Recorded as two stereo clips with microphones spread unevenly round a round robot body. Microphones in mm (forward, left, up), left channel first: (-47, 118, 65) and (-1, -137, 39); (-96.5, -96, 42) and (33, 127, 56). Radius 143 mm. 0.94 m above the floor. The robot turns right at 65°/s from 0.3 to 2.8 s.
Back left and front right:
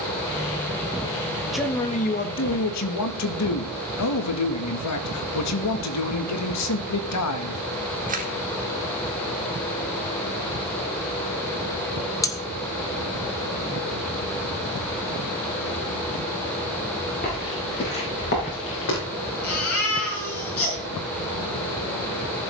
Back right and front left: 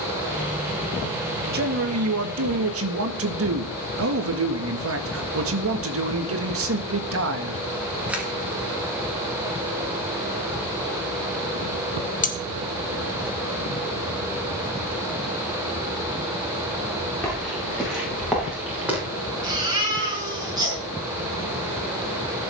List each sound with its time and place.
1.5 s a man speaking: 5° left, 1.7 m; by 7.6 s 90° left, 1.7 m
8.1 s a camera shutter: 25° right, 1.9 m
12.2 s cutlery clinking: straight behind, 1.2 m
17.2 s footsteps: 150° left, 9 m; by 19.0 s 145° left, 8.5 m
19.4 s a baby crying: 135° left, 6.5 m